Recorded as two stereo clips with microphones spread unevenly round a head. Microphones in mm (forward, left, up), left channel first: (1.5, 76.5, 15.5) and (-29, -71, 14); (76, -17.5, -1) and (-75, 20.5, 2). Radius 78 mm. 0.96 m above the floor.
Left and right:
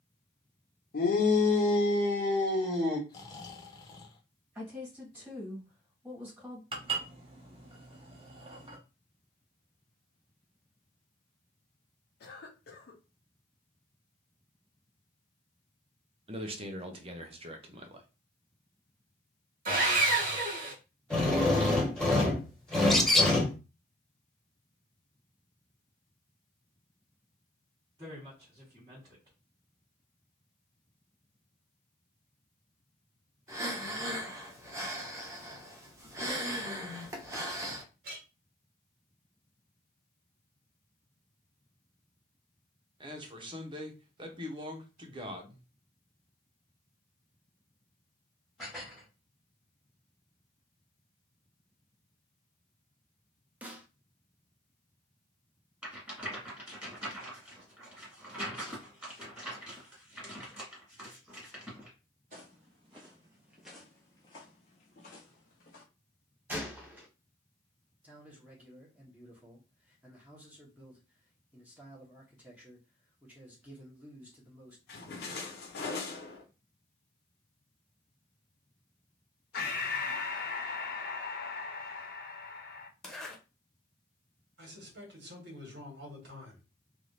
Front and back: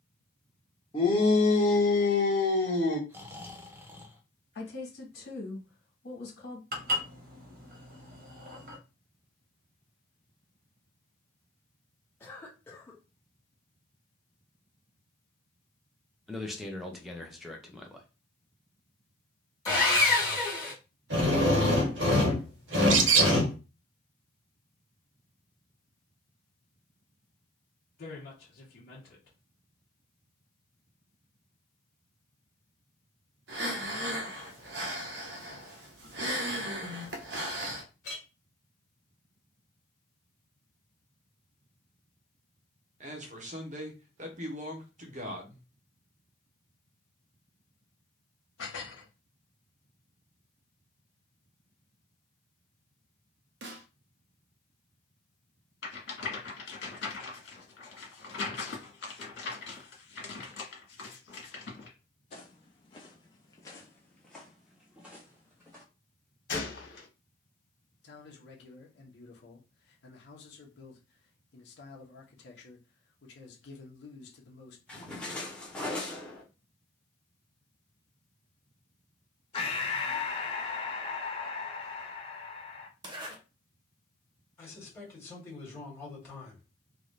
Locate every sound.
0.9 s a shout: 55° left, 0.8 m; by 3.0 s 15° right, 1.3 m
3.1 s snoring: 105° left, 0.6 m
4.5 s a woman speaking: 25° right, 1.8 m
6.7 s dishes clattering: 160° right, 1.1 m
12.2 s a cough: 60° left, 0.7 m
16.3 s a man speaking: 105° right, 0.6 m
19.6 s sawing: 80° right, 1.8 m
21.1 s a drill: 165° left, 1.4 m
22.7 s a bird: 165° left, 0.5 m
28.0 s a woman speaking: 40° right, 1.3 m
33.5 s breathing: 175° right, 0.9 m
38.0 s a clink: 65° right, 1.3 m
43.0 s a man speaking: 155° right, 0.9 m
48.6 s dishes clattering: 10° right, 1.3 m
53.6 s a snare drum: straight behind, 0.7 m
55.8 s a rattle: 20° right, 1.9 m
62.3 s footsteps: 65° right, 1.5 m; by 65.8 s 95° left, 1.8 m
66.5 s a gunshot: 25° right, 1.7 m
68.0 s a man speaking: 20° right, 1.1 m
74.9 s a splash: 70° left, 0.9 m
79.5 s breathing: 45° left, 0.9 m
83.0 s a zipper: 160° left, 0.7 m
84.6 s a man speaking: 90° right, 1.6 m